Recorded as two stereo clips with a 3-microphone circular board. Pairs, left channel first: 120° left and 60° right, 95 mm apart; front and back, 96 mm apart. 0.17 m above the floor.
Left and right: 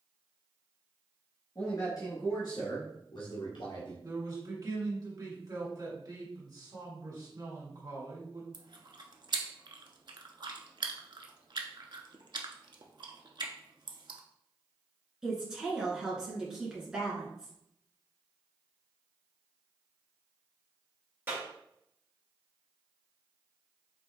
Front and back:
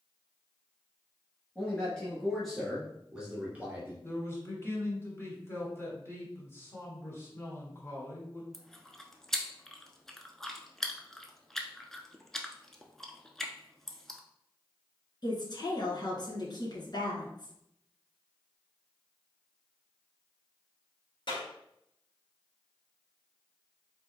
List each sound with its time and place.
1.6 s a man speaking: 70° left, 2.0 m; by 3.9 s 115° left, 2 m
4.0 s a man speaking: 50° right, 2.0 m
8.5 s chewing: 85° right, 0.7 m
15.2 s a woman speaking: 20° left, 1.9 m
21.3 s a clap: 5° left, 2.5 m